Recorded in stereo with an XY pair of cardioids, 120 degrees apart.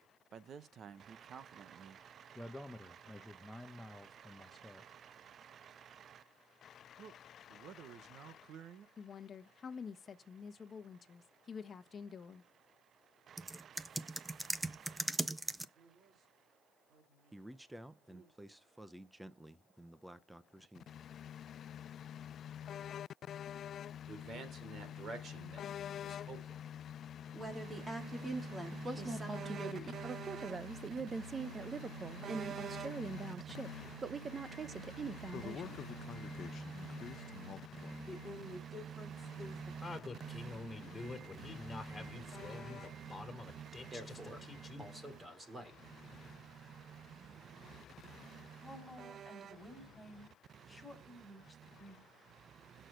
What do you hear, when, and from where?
0.3 s a man speaking: 50° right, 0.9 m
2.4 s a man speaking: straight ahead, 0.9 m
7.0 s a man speaking: 65° right, 0.9 m
9.0 s a woman speaking: 30° left, 1.2 m
13.4 s typing on a keyboard: 15° right, 0.6 m
15.8 s a man speaking: 50° right, 3 m
17.3 s a man speaking: 5° right, 0.7 m
24.1 s a man speaking: 50° right, 3.5 m
27.3 s a woman speaking: 20° right, 3 m
28.7 s a woman speaking: 30° right, 2 m
30.0 s a woman speaking: 30° right, 0.7 m
35.3 s a man speaking: 45° left, 0.7 m
38.1 s a woman speaking: 10° right, 3.5 m
39.8 s a man speaking: 15° left, 4 m
43.9 s a man speaking: 25° right, 3.5 m
48.6 s a woman speaking: straight ahead, 6.5 m